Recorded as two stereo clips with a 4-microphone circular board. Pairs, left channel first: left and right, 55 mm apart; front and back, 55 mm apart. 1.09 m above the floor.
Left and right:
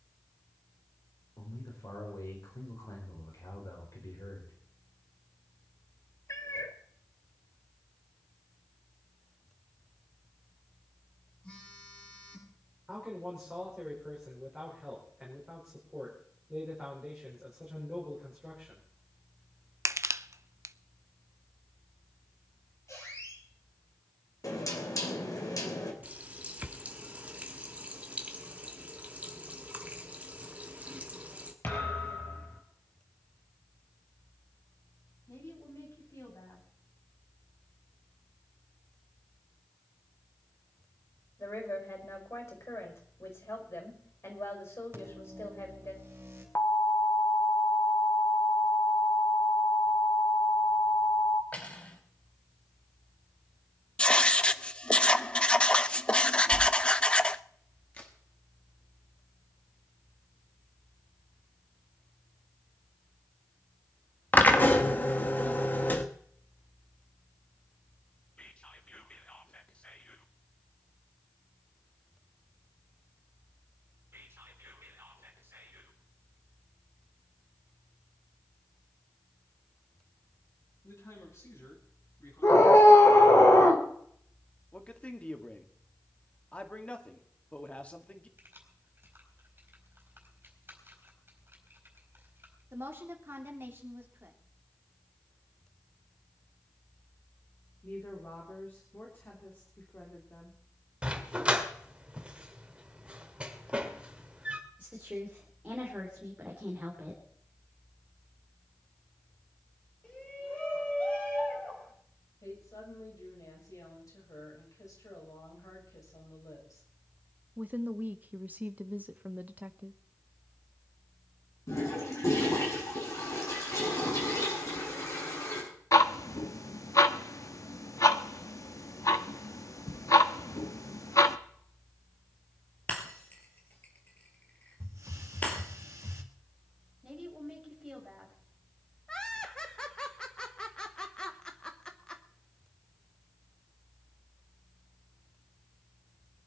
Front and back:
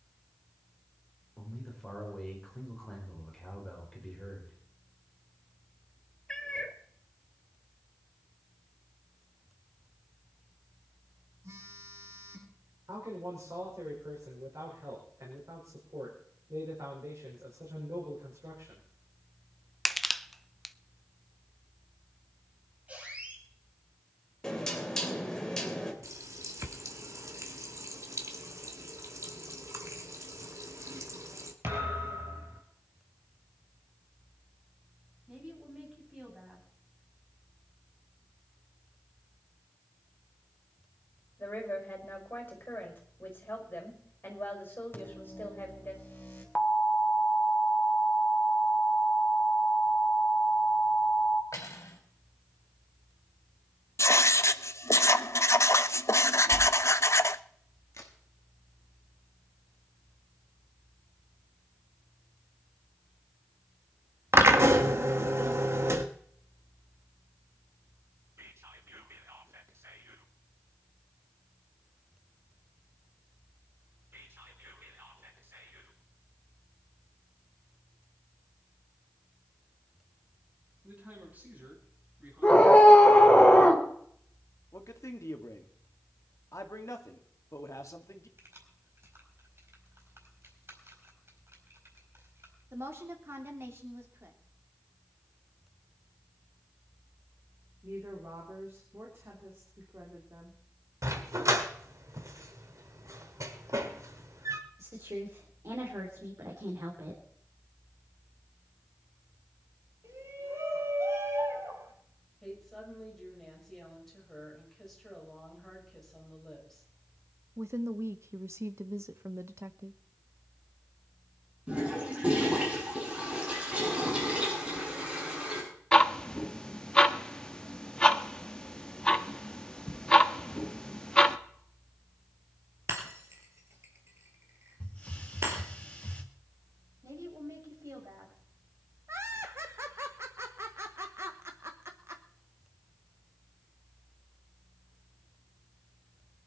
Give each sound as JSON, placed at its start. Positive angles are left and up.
{"t": 1.4, "sound": "a man speaking", "azimuth_deg": 80, "distance_m": 5.0}
{"t": 6.3, "sound": "a cat meowing", "azimuth_deg": 75, "distance_m": 1.7}
{"t": 11.4, "sound": "a phone buzzing", "azimuth_deg": 160, "distance_m": 7.5}
{"t": 12.9, "sound": "a man speaking", "azimuth_deg": -170, "distance_m": 5.0}
{"t": 19.9, "sound": "crushing", "azimuth_deg": -85, "distance_m": 0.5}
{"t": 22.9, "sound": "a squeak", "azimuth_deg": 120, "distance_m": 6.0}
{"t": 24.4, "sound": "knocking", "azimuth_deg": 80, "distance_m": 3.0}
{"t": 26.0, "sound": "a running tap", "azimuth_deg": -155, "distance_m": 1.6}
{"t": 31.6, "sound": "a thud", "azimuth_deg": 145, "distance_m": 4.0}
{"t": 35.3, "sound": "a woman speaking", "azimuth_deg": 105, "distance_m": 8.5}
{"t": 41.4, "sound": "a woman speaking", "azimuth_deg": 55, "distance_m": 5.5}
{"t": 44.9, "sound": "a microwave", "azimuth_deg": -45, "distance_m": 3.5}
{"t": 46.5, "sound": "an alarm", "azimuth_deg": 75, "distance_m": 1.5}
{"t": 51.5, "sound": "cutlery clinking", "azimuth_deg": 25, "distance_m": 3.5}
{"t": 54.0, "sound": "writing", "azimuth_deg": 20, "distance_m": 0.5}
{"t": 56.5, "sound": "a whoosh", "azimuth_deg": 55, "distance_m": 6.5}
{"t": 57.9, "sound": "a crack", "azimuth_deg": 25, "distance_m": 2.5}
{"t": 64.3, "sound": "a drill", "azimuth_deg": 145, "distance_m": 1.4}
{"t": 68.4, "sound": "whispering", "azimuth_deg": 155, "distance_m": 0.9}
{"t": 74.1, "sound": "whispering", "azimuth_deg": -135, "distance_m": 4.0}
{"t": 80.8, "sound": "a man speaking", "azimuth_deg": 125, "distance_m": 9.5}
{"t": 82.4, "sound": "a scream", "azimuth_deg": 65, "distance_m": 5.0}
{"t": 84.7, "sound": "a man speaking", "azimuth_deg": 20, "distance_m": 2.0}
{"t": 88.4, "sound": "keys jangling", "azimuth_deg": -140, "distance_m": 4.5}
{"t": 92.7, "sound": "a woman speaking", "azimuth_deg": -140, "distance_m": 3.0}
{"t": 97.8, "sound": "a woman speaking", "azimuth_deg": 145, "distance_m": 3.0}
{"t": 101.0, "sound": "a dog barking", "azimuth_deg": -160, "distance_m": 1.8}
{"t": 104.8, "sound": "a woman speaking", "azimuth_deg": -160, "distance_m": 3.0}
{"t": 110.0, "sound": "a shout", "azimuth_deg": 160, "distance_m": 6.5}
{"t": 112.4, "sound": "a woman speaking", "azimuth_deg": 85, "distance_m": 7.0}
{"t": 117.6, "sound": "a woman speaking", "azimuth_deg": -150, "distance_m": 0.8}
{"t": 121.7, "sound": "a toilet flushing", "azimuth_deg": 115, "distance_m": 7.0}
{"t": 125.9, "sound": "ticking", "azimuth_deg": 75, "distance_m": 0.9}
{"t": 132.9, "sound": "breaking glass", "azimuth_deg": 150, "distance_m": 4.0}
{"t": 134.8, "sound": "a hiss", "azimuth_deg": -60, "distance_m": 1.9}
{"t": 137.0, "sound": "a woman speaking", "azimuth_deg": -170, "distance_m": 5.0}
{"t": 139.1, "sound": "laughter", "azimuth_deg": 165, "distance_m": 1.2}